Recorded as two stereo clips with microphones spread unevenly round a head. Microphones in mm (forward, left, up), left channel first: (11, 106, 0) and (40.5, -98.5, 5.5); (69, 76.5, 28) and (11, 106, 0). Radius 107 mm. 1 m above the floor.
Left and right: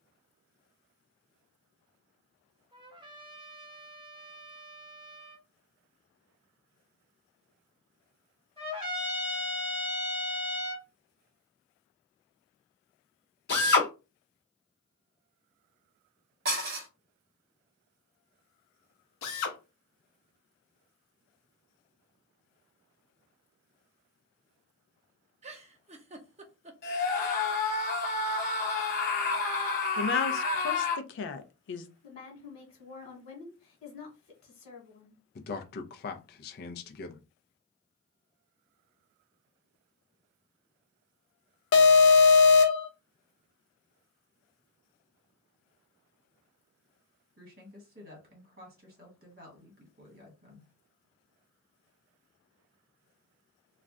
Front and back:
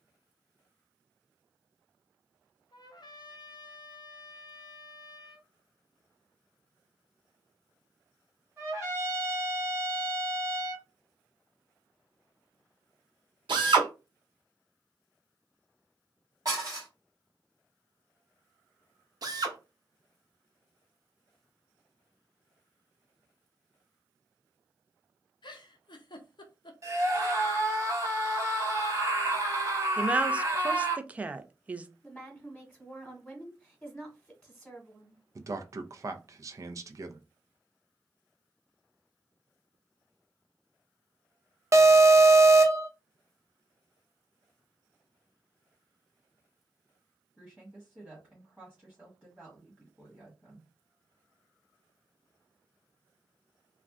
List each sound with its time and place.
2.7 s a trumpet: 10° right, 0.6 m
8.6 s a trumpet: 150° right, 1.1 m
13.5 s a drill: 145° left, 1.3 m
16.4 s dishes clattering: 135° right, 1.2 m
19.2 s a drill: 120° left, 0.9 m
25.4 s a giggle: 30° right, 0.6 m
26.8 s a scream: 140° left, 1.4 m
30.0 s a woman speaking: 105° left, 0.5 m
32.0 s a woman speaking: 60° left, 1.3 m
35.4 s a man speaking: 140° left, 0.5 m
41.7 s an alarm: 130° left, 0.6 m
47.4 s a woman speaking: 135° right, 1.2 m